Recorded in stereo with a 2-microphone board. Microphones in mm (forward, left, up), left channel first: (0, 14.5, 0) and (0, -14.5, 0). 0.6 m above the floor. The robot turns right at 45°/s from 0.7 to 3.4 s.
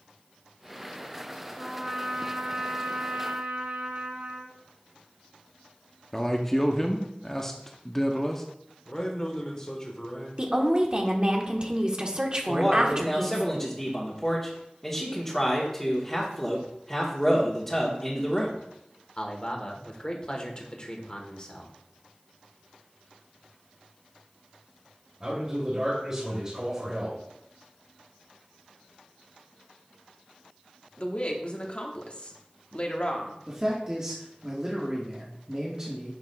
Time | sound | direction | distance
1.6 | a trumpet | straight behind | 1.3 m
6.1 | a man speaking | 15° left (ahead or behind) | 0.7 m
8.8 | a man speaking | 25° left (ahead or behind) | 1.4 m
10.4 | a woman speaking | 30° right (ahead or behind) | 1.4 m
12.5 | a man speaking | 15° left (ahead or behind) | 1.4 m
19.2 | a man speaking | 30° left (ahead or behind) | 1.4 m
25.2 | a man speaking | 25° right (ahead or behind) | 3 m
31.0 | a woman speaking | 45° left (ahead or behind) | 1.2 m
33.5 | a man speaking | 20° right (ahead or behind) | 1.5 m